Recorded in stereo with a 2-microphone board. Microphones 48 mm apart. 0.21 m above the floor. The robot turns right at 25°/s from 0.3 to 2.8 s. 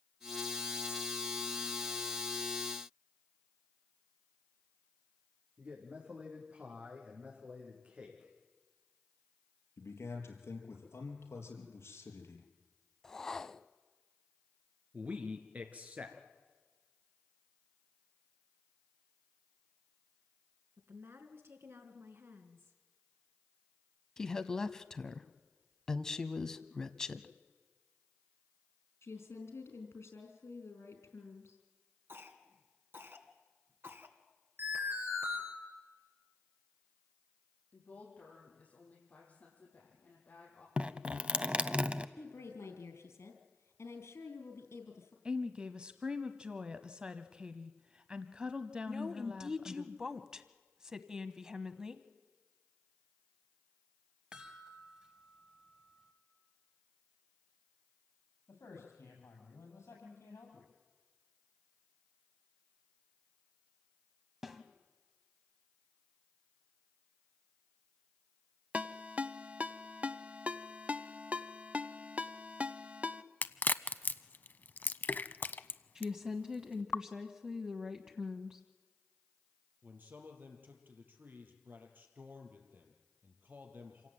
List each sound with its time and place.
5.6 s a man speaking: 30° right (ahead or behind), 9.5 m
9.8 s a man speaking: 65° left (ahead or behind), 4.5 m
13.0 s a whoosh: 10° left (ahead or behind), 0.5 m
14.9 s a man speaking: 30° right (ahead or behind), 3 m
20.8 s a woman speaking: 60° right (ahead or behind), 3 m
24.2 s a woman speaking: 10° left (ahead or behind), 1.1 m
29.0 s a woman speaking: 70° left (ahead or behind), 4.5 m
32.1 s a cough: 55° right (ahead or behind), 2.5 m
34.6 s an alarm: 50° right (ahead or behind), 7 m
37.7 s a woman speaking: 30° left (ahead or behind), 8 m
40.8 s dripping: 25° right (ahead or behind), 0.6 m
42.2 s a woman speaking: 70° left (ahead or behind), 4 m
45.2 s a woman speaking: 20° right (ahead or behind), 1.0 m
48.9 s a woman speaking: 15° right (ahead or behind), 1.2 m
54.3 s a chime: 20° right (ahead or behind), 1.6 m
58.5 s a man speaking: 80° left, 8 m
64.4 s a snare drum: 5° right (ahead or behind), 1.7 m
68.7 s a ringtone: 25° right (ahead or behind), 0.6 m
73.4 s a crack: 40° left (ahead or behind), 0.6 m
76.0 s a woman speaking: 15° right (ahead or behind), 1.3 m
79.8 s a man speaking: 45° right (ahead or behind), 4.5 m